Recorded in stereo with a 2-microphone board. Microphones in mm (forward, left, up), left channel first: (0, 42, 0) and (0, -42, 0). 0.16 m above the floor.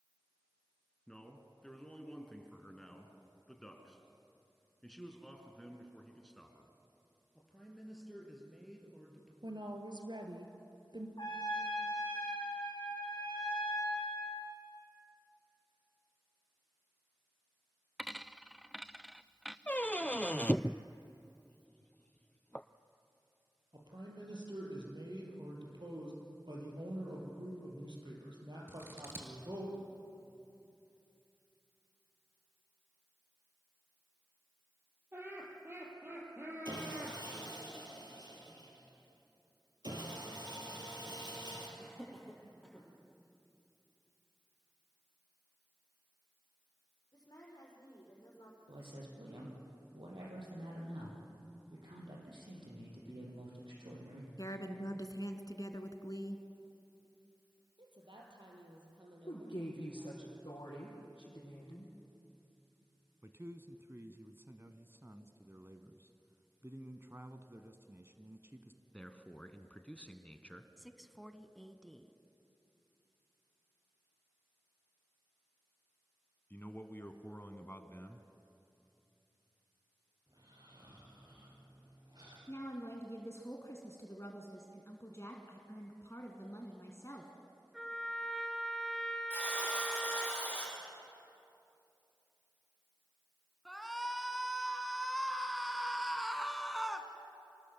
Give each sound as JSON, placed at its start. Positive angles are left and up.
{"t": 1.1, "sound": "a man speaking", "side_deg": 10, "distance_m": 2.0}
{"t": 7.3, "sound": "a man speaking", "side_deg": 0, "distance_m": 3.5}
{"t": 9.4, "sound": "a woman speaking", "side_deg": -65, "distance_m": 2.5}
{"t": 11.2, "sound": "a trumpet", "side_deg": 55, "distance_m": 6.0}
{"t": 18.0, "sound": "a dropped coin", "side_deg": -5, "distance_m": 0.8}
{"t": 19.7, "sound": "a squeak", "side_deg": 20, "distance_m": 0.5}
{"t": 23.7, "sound": "a man speaking", "side_deg": -60, "distance_m": 5.0}
{"t": 28.7, "sound": "scissors", "side_deg": -30, "distance_m": 3.0}
{"t": 35.1, "sound": "laughter", "side_deg": -25, "distance_m": 5.5}
{"t": 36.6, "sound": "sawing", "side_deg": -60, "distance_m": 3.5}
{"t": 41.8, "sound": "laughter", "side_deg": 5, "distance_m": 5.5}
{"t": 47.1, "sound": "a woman speaking", "side_deg": 50, "distance_m": 6.5}
{"t": 48.7, "sound": "a man speaking", "side_deg": -75, "distance_m": 7.0}
{"t": 54.4, "sound": "a woman speaking", "side_deg": 50, "distance_m": 1.5}
{"t": 57.8, "sound": "a woman speaking", "side_deg": -70, "distance_m": 4.0}
{"t": 59.3, "sound": "a woman speaking", "side_deg": 70, "distance_m": 4.5}
{"t": 63.2, "sound": "a man speaking", "side_deg": -30, "distance_m": 1.2}
{"t": 68.9, "sound": "a man speaking", "side_deg": 15, "distance_m": 1.3}
{"t": 70.8, "sound": "a woman speaking", "side_deg": 5, "distance_m": 1.0}
{"t": 76.5, "sound": "a man speaking", "side_deg": 25, "distance_m": 1.1}
{"t": 80.3, "sound": "snoring", "side_deg": -55, "distance_m": 9.5}
{"t": 82.5, "sound": "a woman speaking", "side_deg": 35, "distance_m": 1.6}
{"t": 87.7, "sound": "a trumpet", "side_deg": 0, "distance_m": 2.0}
{"t": 89.3, "sound": "a buzzer", "side_deg": 25, "distance_m": 8.5}
{"t": 93.7, "sound": "a shout", "side_deg": 5, "distance_m": 1.5}